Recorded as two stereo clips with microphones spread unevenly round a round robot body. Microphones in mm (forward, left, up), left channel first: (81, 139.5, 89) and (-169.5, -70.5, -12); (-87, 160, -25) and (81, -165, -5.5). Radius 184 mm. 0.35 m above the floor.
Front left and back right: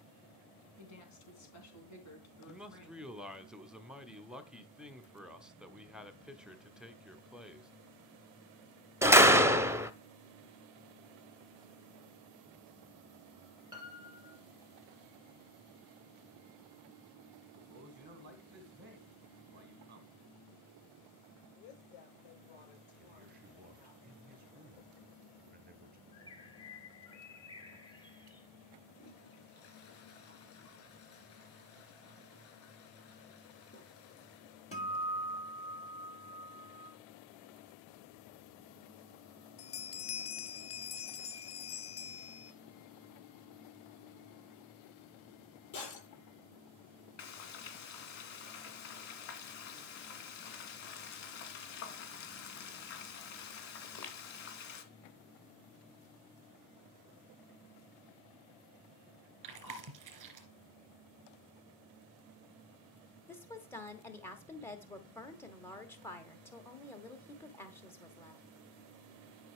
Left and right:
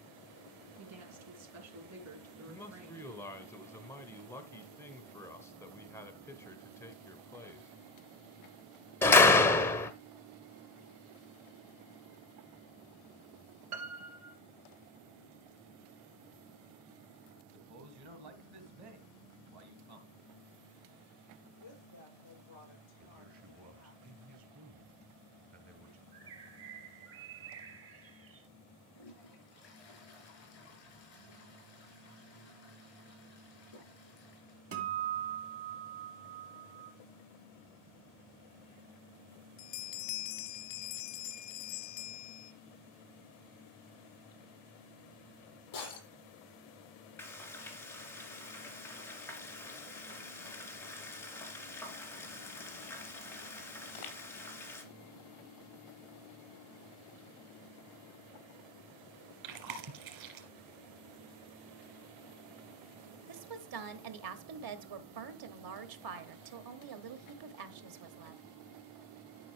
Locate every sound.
0.8 s a woman speaking: 10° right, 3.5 m
2.5 s a man speaking: 175° right, 1.0 m
9.0 s a door slam: 170° right, 0.6 m
13.7 s a piano: 60° right, 1.8 m
17.5 s a man speaking: 90° right, 2.5 m
21.6 s a woman speaking: 65° left, 8.5 m
23.0 s a man speaking: 110° right, 1.9 m
26.1 s a bird: 60° right, 1.0 m
28.9 s a toilet flushing: 90° left, 5.5 m
34.7 s a guitar: 40° right, 2 m
39.6 s a bell: 95° left, 0.9 m
45.7 s breaking glass: 90° left, 8 m
47.2 s frying: 35° left, 2 m
53.8 s footsteps: 80° left, 3.5 m
59.4 s chewing: 105° right, 1.8 m
63.3 s a woman speaking: 55° right, 1.3 m